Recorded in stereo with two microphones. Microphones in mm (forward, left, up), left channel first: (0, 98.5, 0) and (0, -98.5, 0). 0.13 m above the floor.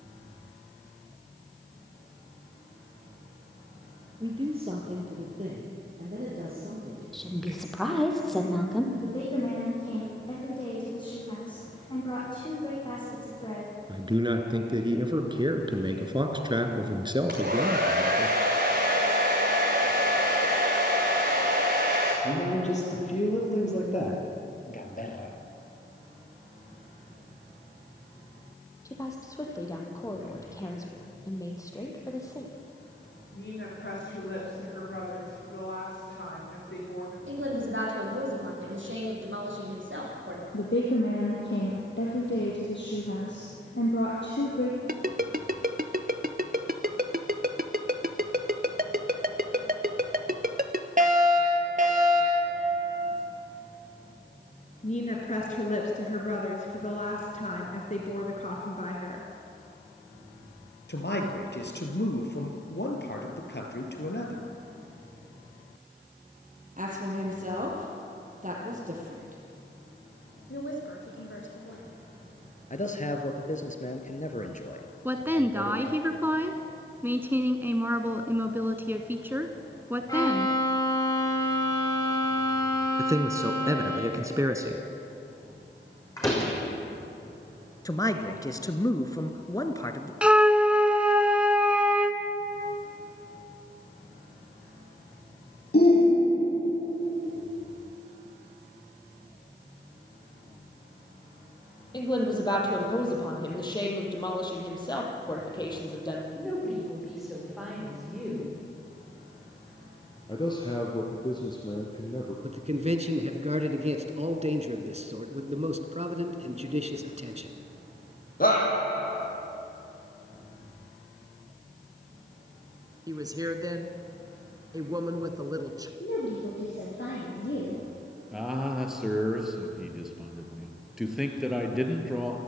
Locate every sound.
4.2 s a man speaking: 20° right (ahead or behind), 2.5 m; by 7.0 s 50° right (ahead or behind), 6 m
7.1 s a woman speaking: centre (ahead or behind), 4 m
9.0 s a woman speaking: 25° left (ahead or behind), 7.5 m
13.9 s a man speaking: 25° right (ahead or behind), 2 m
17.3 s a hair dryer: 55° right (ahead or behind), 4 m
22.2 s a man speaking: 35° left (ahead or behind), 4 m
24.7 s a man speaking: 45° left (ahead or behind), 3.5 m
28.9 s a woman speaking: 15° left (ahead or behind), 4 m
33.3 s a woman speaking: 65° left (ahead or behind), 8.5 m
37.3 s a woman speaking: 75° right (ahead or behind), 7.5 m
40.5 s a woman speaking: 65° left (ahead or behind), 3 m
44.9 s a ringtone: 50° right (ahead or behind), 1.2 m
51.0 s a fire alarm: 40° right (ahead or behind), 4.5 m
54.8 s a woman speaking: 40° left (ahead or behind), 2.0 m
60.9 s a man speaking: 60° left (ahead or behind), 3.5 m
66.8 s a woman speaking: 45° right (ahead or behind), 4 m
70.5 s a woman speaking: 70° left (ahead or behind), 5.5 m
72.7 s a man speaking: 40° left (ahead or behind), 2.5 m
75.0 s a woman speaking: 10° right (ahead or behind), 1.1 m
80.1 s a violin: 20° left (ahead or behind), 4.5 m
83.0 s a man speaking: 15° right (ahead or behind), 1.1 m
86.2 s a door slam: 15° left (ahead or behind), 6 m
87.8 s a man speaking: 15° left (ahead or behind), 1.6 m
90.2 s a flute: 5° right (ahead or behind), 0.8 m
95.7 s a shout: 55° left (ahead or behind), 4.5 m
101.9 s a woman speaking: 20° left (ahead or behind), 5 m
106.3 s a woman speaking: centre (ahead or behind), 10 m
110.3 s a man speaking: 20° left (ahead or behind), 2 m
112.4 s a man speaking: 35° right (ahead or behind), 1.8 m
118.4 s a shout: 45° left (ahead or behind), 7 m
123.1 s a woman speaking: 20° right (ahead or behind), 1.3 m
126.0 s a woman speaking: 60° left (ahead or behind), 4.5 m
128.3 s a man speaking: centre (ahead or behind), 3 m